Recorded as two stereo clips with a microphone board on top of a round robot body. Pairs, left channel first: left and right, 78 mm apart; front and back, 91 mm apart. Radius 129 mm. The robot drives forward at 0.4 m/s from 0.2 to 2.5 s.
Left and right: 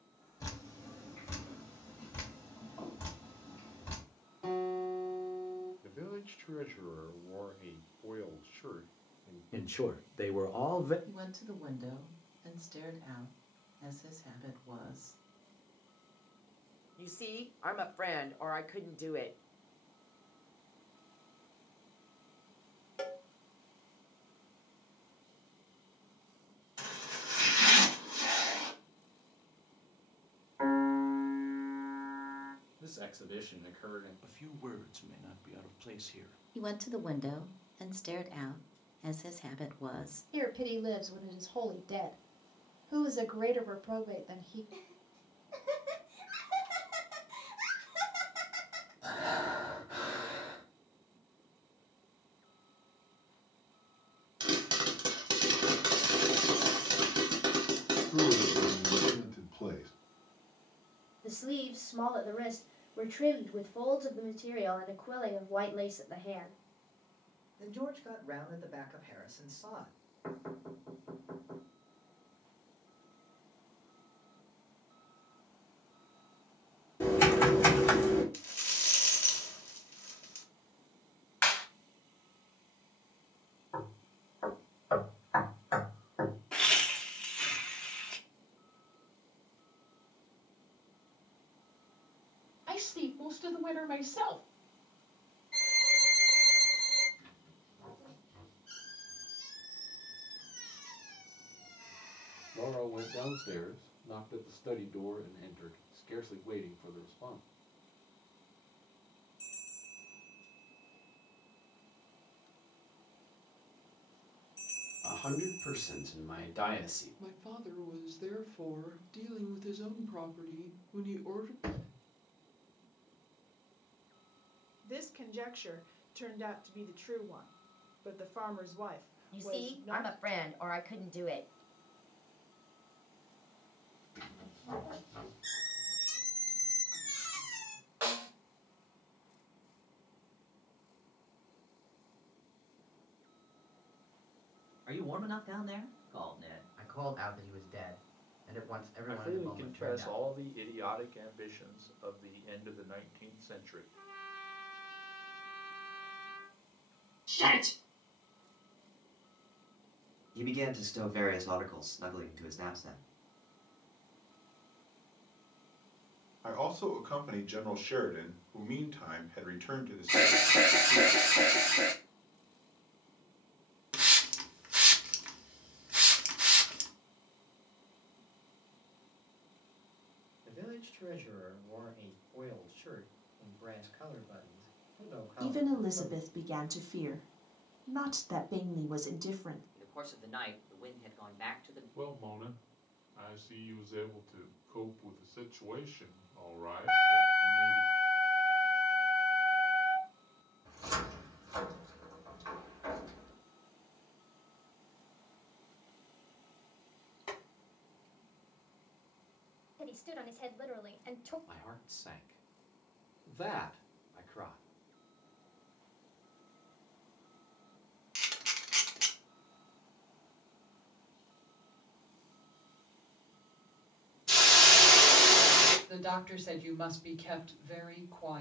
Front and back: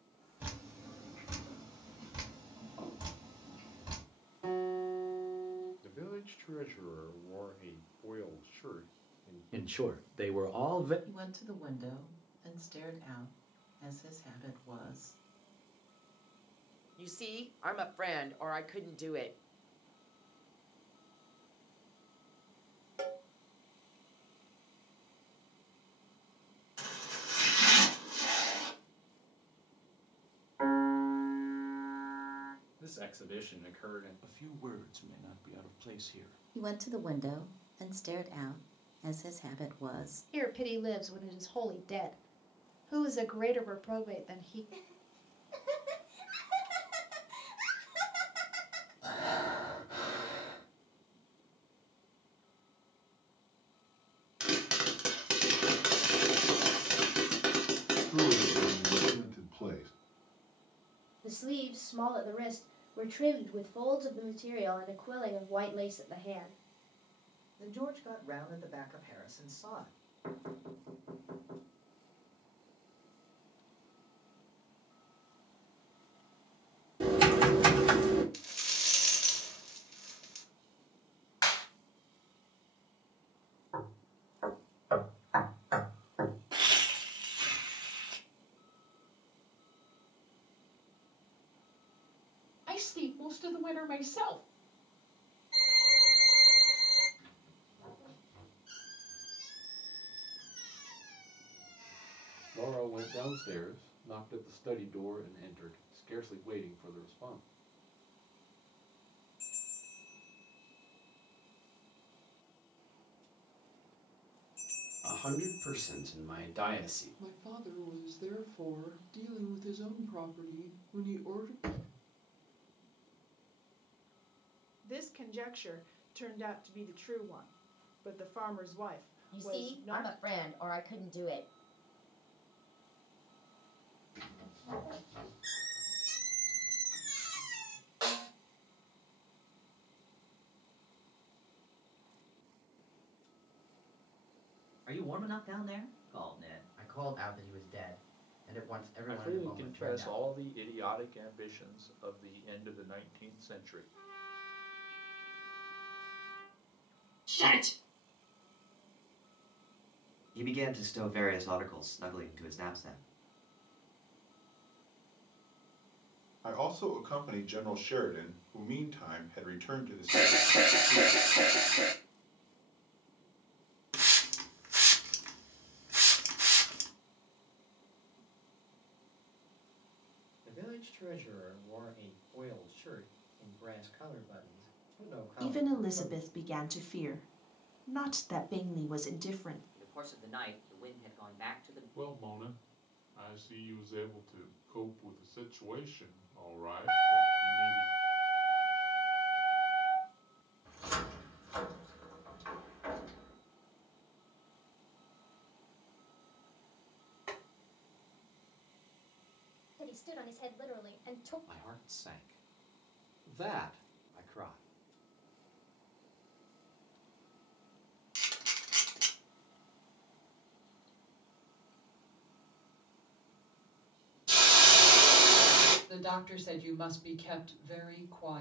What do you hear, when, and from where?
0.4 s dripping: 115° left, 1.1 m; by 4.0 s 150° left, 1.6 m
4.4 s a guitar: 170° right, 1.9 m
5.8 s a man speaking: 45° left, 0.6 m
9.5 s a man speaking: 110° left, 0.5 m
11.1 s a woman speaking: 120° right, 1.4 m
17.0 s a woman speaking: 100° left, 0.5 m
23.0 s a cowbell: 155° left, 1.0 m
26.8 s chopping: 135° right, 1.1 m
30.6 s a piano: 145° right, 1.6 m
32.8 s a man speaking: 120° right, 1.0 m
34.2 s a man speaking: 170° right, 0.7 m
36.5 s a woman speaking: 160° left, 0.5 m
40.3 s a woman speaking: 95° right, 0.7 m
44.7 s laughter: 145° right, 1.7 m
49.0 s breathing: 25° right, 0.6 m
54.4 s a pop: 100° right, 0.7 m
58.1 s a man speaking: 110° left, 1.0 m
61.2 s a woman speaking: 140° left, 0.6 m
67.6 s a man speaking: 150° right, 0.9 m
70.2 s knocking: 175° right, 1.5 m
77.0 s typing on a keyboard: 150° left, 0.8 m
78.3 s a rattle: 80° left, 0.8 m
81.4 s a clap: 30° left, 0.7 m
83.7 s knocking: 135° left, 0.8 m
86.5 s laughter: 165° left, 0.6 m
92.7 s a woman speaking: 155° right, 1.7 m
95.5 s a violin: 175° left, 1.2 m
97.2 s a squeak: 160° left, 1.7 m
102.5 s a man speaking: 110° left, 0.6 m
109.4 s a bell: 65° left, 0.6 m
115.0 s a man speaking: 130° left, 1.0 m
117.2 s a woman speaking: 175° right, 0.9 m
121.6 s a thud: 145° right, 1.1 m
124.8 s a woman speaking: 125° right, 0.6 m
129.3 s a woman speaking: 20° left, 0.7 m
134.2 s a squeak: 155° left, 1.5 m
138.0 s a snare drum: 145° right, 1.0 m
144.9 s a man speaking: 130° right, 1.2 m
146.8 s a man speaking: 155° right, 2 m
149.1 s a man speaking: 140° right, 0.6 m
153.9 s a trumpet: 170° left, 1.5 m
157.3 s a shout: 150° right, 1.1 m
160.3 s a man speaking: 110° right, 1.2 m
166.4 s a man speaking: 155° right, 1.1 m
170.1 s an alarm: 150° left, 1.0 m
173.9 s a hiss: 145° right, 0.6 m
180.4 s a man speaking: 140° right, 1.4 m
185.4 s a woman speaking: 85° right, 0.8 m
189.8 s a man speaking: 145° left, 0.9 m
191.9 s a man speaking: 145° right, 0.9 m
196.9 s a trumpet: 165° right, 2 m
200.7 s a cupboard door: 120° right, 1.7 m
207.3 s boiling: 110° left, 0.7 m
209.8 s a woman speaking: 30° left, 0.7 m
211.5 s a man speaking: 140° left, 0.7 m
218.2 s a camera shutter: 170° right, 0.9 m
224.3 s a hiss: 175° left, 1.0 m
225.9 s a woman speaking: 165° right, 2 m